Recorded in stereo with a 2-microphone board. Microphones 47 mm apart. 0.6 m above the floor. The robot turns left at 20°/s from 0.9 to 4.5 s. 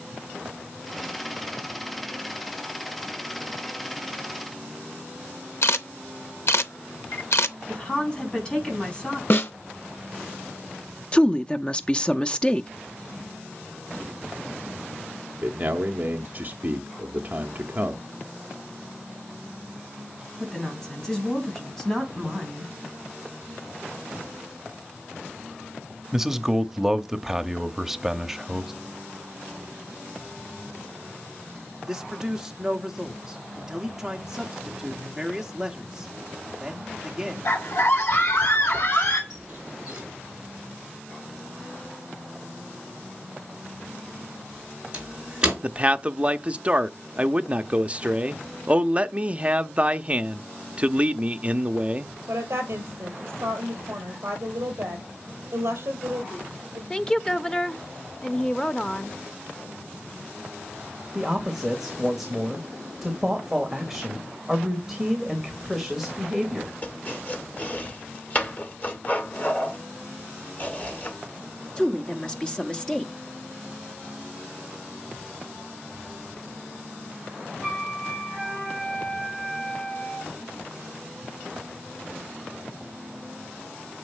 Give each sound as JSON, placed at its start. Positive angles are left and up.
{"t": 5.6, "sound": "a camera shutter", "side_deg": 60, "distance_m": 0.7}
{"t": 7.7, "sound": "a woman speaking", "side_deg": 15, "distance_m": 5.0}
{"t": 9.3, "sound": "a snare drum", "side_deg": 60, "distance_m": 1.6}
{"t": 11.1, "sound": "a woman speaking", "side_deg": 25, "distance_m": 0.6}
{"t": 15.4, "sound": "a man speaking", "side_deg": -40, "distance_m": 1.0}
{"t": 20.4, "sound": "a woman speaking", "side_deg": 5, "distance_m": 4.0}
{"t": 26.1, "sound": "a man speaking", "side_deg": -5, "distance_m": 0.9}
{"t": 31.9, "sound": "a man speaking", "side_deg": -10, "distance_m": 1.3}
{"t": 37.5, "sound": "a scream", "side_deg": 65, "distance_m": 2.5}
{"t": 39.3, "sound": "a squeak", "side_deg": -25, "distance_m": 4.5}
{"t": 45.6, "sound": "a man speaking", "side_deg": -25, "distance_m": 0.6}
{"t": 52.3, "sound": "a woman speaking", "side_deg": -65, "distance_m": 3.0}
{"t": 56.9, "sound": "a woman speaking", "side_deg": 20, "distance_m": 0.7}
{"t": 61.1, "sound": "a man speaking", "side_deg": -5, "distance_m": 2.0}
{"t": 66.8, "sound": "chopping", "side_deg": 35, "distance_m": 2.0}
{"t": 71.8, "sound": "a woman speaking", "side_deg": 15, "distance_m": 1.3}
{"t": 77.6, "sound": "a flute", "side_deg": 20, "distance_m": 6.5}